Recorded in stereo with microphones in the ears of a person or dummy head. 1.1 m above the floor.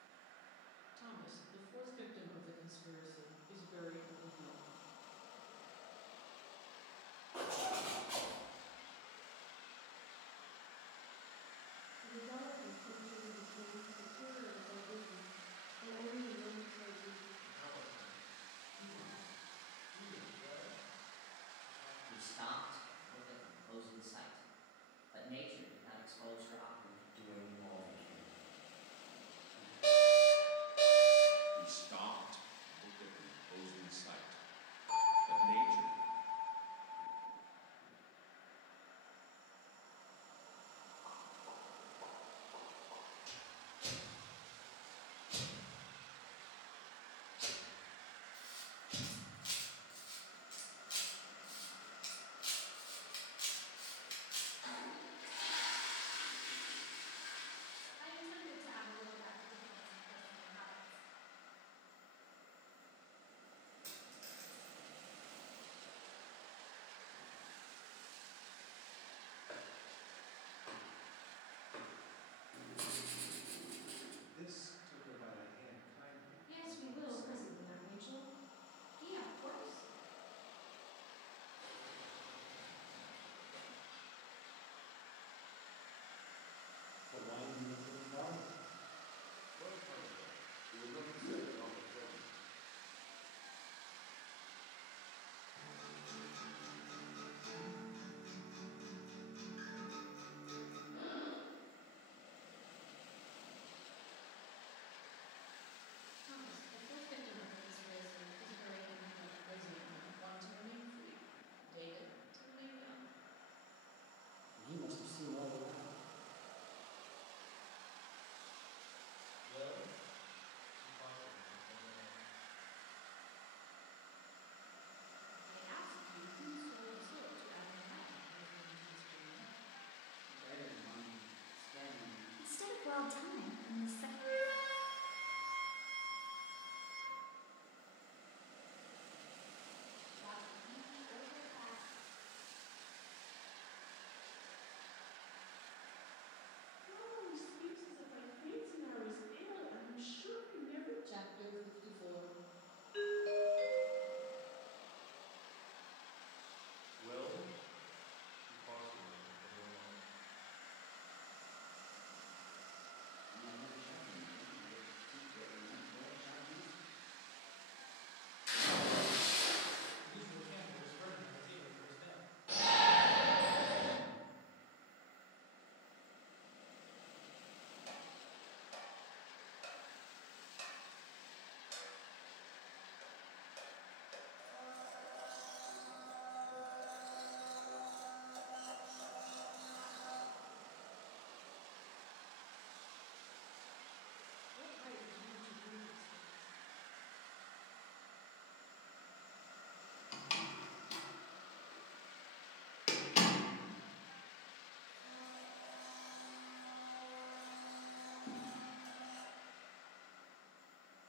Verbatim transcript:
Thomas, the fourth victim of the conspiracy, is buried in the field. The result is typically between the superior of our business and only the women's surgery. We stopped with it and closed the site, but nature did not expose her operating during the wall. We stopped, looked at the closing site, but nature. This took her by the hand kindly. Yes, we will presently, Aunt Rachel. Yeah, of course. But why didn't you put it down? Well, you were not accepted on the phone. He must have seen all of that. Well, I asked you who sold the soul to Adam Hyde. Better than money, spending. Instead of wild time in the second. Chapter fifty-four. Well, she paused a minute and went on. Usual camera was burning on the table for his death.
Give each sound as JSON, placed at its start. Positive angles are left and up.
{"t": 1.0, "sound": "a woman speaking", "side_deg": -20, "distance_m": 0.6}
{"t": 7.3, "sound": "a zipper", "side_deg": -10, "distance_m": 0.9}
{"t": 12.0, "sound": "a woman speaking", "side_deg": 15, "distance_m": 0.6}
{"t": 17.4, "sound": "a man speaking", "side_deg": 70, "distance_m": 1.4}
{"t": 20.4, "sound": "a man speaking", "side_deg": 20, "distance_m": 1.3}
{"t": 22.1, "sound": "a man speaking", "side_deg": -10, "distance_m": 1.3}
{"t": 26.8, "sound": "a man speaking", "side_deg": 65, "distance_m": 1.8}
{"t": 29.8, "sound": "an alarm", "side_deg": 45, "distance_m": 1.4}
{"t": 31.6, "sound": "a man speaking", "side_deg": -55, "distance_m": 0.9}
{"t": 34.9, "sound": "a bell", "side_deg": -55, "distance_m": 1.4}
{"t": 41.0, "sound": "a pop", "side_deg": -20, "distance_m": 1.9}
{"t": 43.3, "sound": "a whoosh", "side_deg": -40, "distance_m": 1.9}
{"t": 48.3, "sound": "a camera shutter", "side_deg": 25, "distance_m": 0.6}
{"t": 54.6, "sound": "a toilet flushing", "side_deg": 65, "distance_m": 0.9}
{"t": 58.0, "sound": "a woman speaking", "side_deg": 15, "distance_m": 1.1}
{"t": 63.8, "sound": "a dropped coin", "side_deg": -20, "distance_m": 1.2}
{"t": 69.5, "sound": "chopping", "side_deg": 10, "distance_m": 1.4}
{"t": 72.5, "sound": "writing", "side_deg": -65, "distance_m": 0.9}
{"t": 74.2, "sound": "a man speaking", "side_deg": -70, "distance_m": 1.3}
{"t": 76.5, "sound": "a woman speaking", "side_deg": 90, "distance_m": 1.6}
{"t": 81.6, "sound": "a rattle", "side_deg": 60, "distance_m": 1.8}
{"t": 87.1, "sound": "a man speaking", "side_deg": 40, "distance_m": 1.0}
{"t": 89.6, "sound": "a man speaking", "side_deg": -10, "distance_m": 0.7}
{"t": 91.2, "sound": "a whoosh", "side_deg": 85, "distance_m": 1.0}
{"t": 95.5, "sound": "a guitar", "side_deg": -35, "distance_m": 1.0}
{"t": 100.9, "sound": "breathing", "side_deg": 60, "distance_m": 0.5}
{"t": 106.2, "sound": "a woman speaking", "side_deg": 55, "distance_m": 1.0}
{"t": 109.5, "sound": "a woman speaking", "side_deg": -25, "distance_m": 1.3}
{"t": 114.6, "sound": "a man speaking", "side_deg": -35, "distance_m": 0.6}
{"t": 119.5, "sound": "a man speaking", "side_deg": 30, "distance_m": 1.1}
{"t": 125.5, "sound": "a woman speaking", "side_deg": -60, "distance_m": 0.7}
{"t": 130.3, "sound": "a man speaking", "side_deg": -20, "distance_m": 0.7}
{"t": 132.4, "sound": "a woman speaking", "side_deg": 65, "distance_m": 0.5}
{"t": 134.2, "sound": "a flute", "side_deg": -80, "distance_m": 1.3}
{"t": 140.1, "sound": "a woman speaking", "side_deg": 5, "distance_m": 1.6}
{"t": 146.9, "sound": "a woman speaking", "side_deg": 40, "distance_m": 0.9}
{"t": 151.1, "sound": "a woman speaking", "side_deg": -25, "distance_m": 1.2}
{"t": 152.9, "sound": "a doorbell", "side_deg": -5, "distance_m": 1.1}
{"t": 157.0, "sound": "a man speaking", "side_deg": -20, "distance_m": 0.7}
{"t": 163.3, "sound": "a man speaking", "side_deg": 35, "distance_m": 1.2}
{"t": 168.5, "sound": "a splash", "side_deg": 55, "distance_m": 1.1}
{"t": 170.0, "sound": "a man speaking", "side_deg": 75, "distance_m": 1.2}
{"t": 172.5, "sound": "a shout", "side_deg": -15, "distance_m": 1.6}
{"t": 177.9, "sound": "tapping", "side_deg": -45, "distance_m": 1.0}
{"t": 184.4, "sound": "a blender", "side_deg": -30, "distance_m": 0.9}
{"t": 194.6, "sound": "a woman speaking", "side_deg": 5, "distance_m": 0.8}
{"t": 200.1, "sound": "a door slam", "side_deg": 40, "distance_m": 0.5}
{"t": 204.9, "sound": "a blender", "side_deg": -60, "distance_m": 1.1}
{"t": 208.3, "sound": "a thud", "side_deg": 60, "distance_m": 0.7}